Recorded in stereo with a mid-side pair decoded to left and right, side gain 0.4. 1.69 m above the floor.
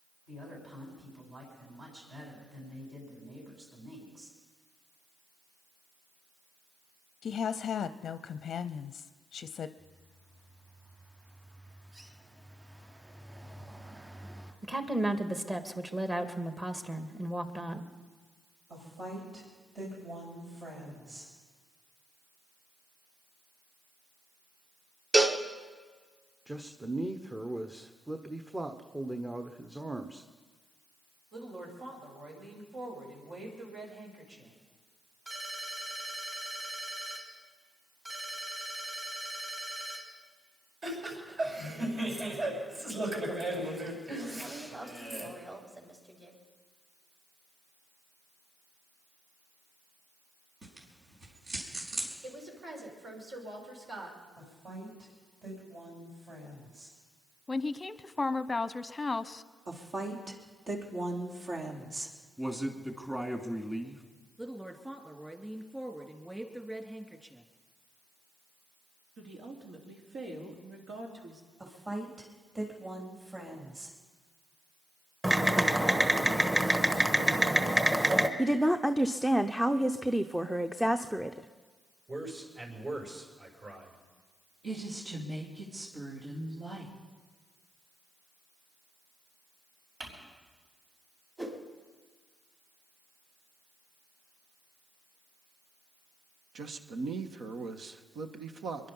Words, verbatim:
The other pond people liked them much better than they did their neighbors, the minks. He has had no companions, she said. The captain mounted the steps which led out from the postern and walked on. A fight that won friends. Just beneath her was Flippity-Flop holding out his arms. Little Lord Fauntleroy leaned forward and waved the red handkerchief. This is looking around with her. said Mister Jim. It was a present from Sir Walter Scott. A fight that won friends. When he came to Farmer Bowser's house, a fight that won friends. Was it the cry of relief? Little Lord Fauntleroy leaned forward and waved the red handkerchief. Should he ultimately fail in regard to his... A fight that won friends. He did not understand how his pity for her exasperated. Worse and worse, I cried. It is to make its burden light. Just beneath her was Flippity-Flop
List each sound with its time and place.
0.3 s a woman speaking: 60° right, 7.5 m
7.2 s a woman speaking: 60° left, 0.6 m
9.8 s a bird: 10° right, 4 m
14.6 s a woman speaking: 20° right, 1.9 m
18.7 s a woman speaking: 60° right, 7 m
25.1 s a cowbell: 35° right, 1.6 m
26.5 s a man speaking: 15° right, 1.1 m
31.3 s a woman speaking: 70° right, 6.5 m
35.2 s a ringtone: 55° right, 6.5 m
40.8 s laughter: 60° right, 7.5 m
44.4 s a woman speaking: 35° right, 5 m
50.6 s tearing paper: 65° right, 5 m
52.2 s a woman speaking: 65° right, 5.5 m
54.4 s a woman speaking: 60° right, 7.5 m
57.5 s a woman speaking: 25° left, 0.8 m
59.7 s a woman speaking: 60° right, 3.5 m
62.4 s a man speaking: 10° right, 2.5 m
64.4 s a woman speaking: 10° right, 3 m
69.2 s a woman speaking: 70° right, 3.5 m
71.6 s a woman speaking: 25° right, 4 m
75.2 s typing on a keyboard: 15° right, 1.6 m
78.4 s a woman speaking: 5° right, 0.7 m
82.1 s a man speaking: 45° right, 6.5 m
84.6 s a woman speaking: 70° right, 3 m
90.0 s crumpling: 60° right, 7.5 m
91.4 s a whoosh: 25° right, 4 m
96.5 s a man speaking: 70° right, 1.2 m